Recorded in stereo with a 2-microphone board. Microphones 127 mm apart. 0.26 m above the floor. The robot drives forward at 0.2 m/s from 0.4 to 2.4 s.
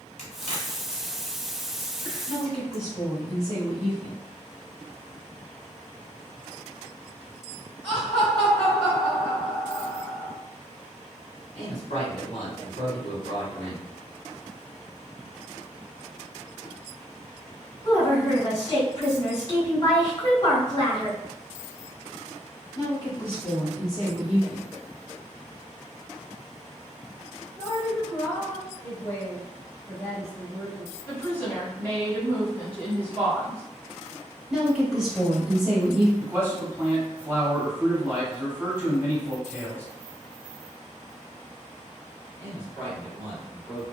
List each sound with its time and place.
0.2 s a crack: 65° left (ahead or behind), 0.9 m; by 2.8 s 45° left (ahead or behind), 1.1 m
2.3 s a woman speaking: 25° left (ahead or behind), 1.3 m
7.8 s laughter: 45° left (ahead or behind), 2.0 m
11.6 s a man speaking: 55° left (ahead or behind), 1.6 m
17.8 s a woman speaking: 25° left (ahead or behind), 1.7 m
22.8 s a woman speaking: 30° left (ahead or behind), 1.6 m
27.6 s a woman speaking: 15° left (ahead or behind), 1.0 m
31.1 s a woman speaking: 15° left (ahead or behind), 1.5 m
34.5 s a woman speaking: 5° right (ahead or behind), 0.9 m
36.2 s a man speaking: 10° right (ahead or behind), 1.2 m
42.4 s a man speaking: 20° left (ahead or behind), 1.7 m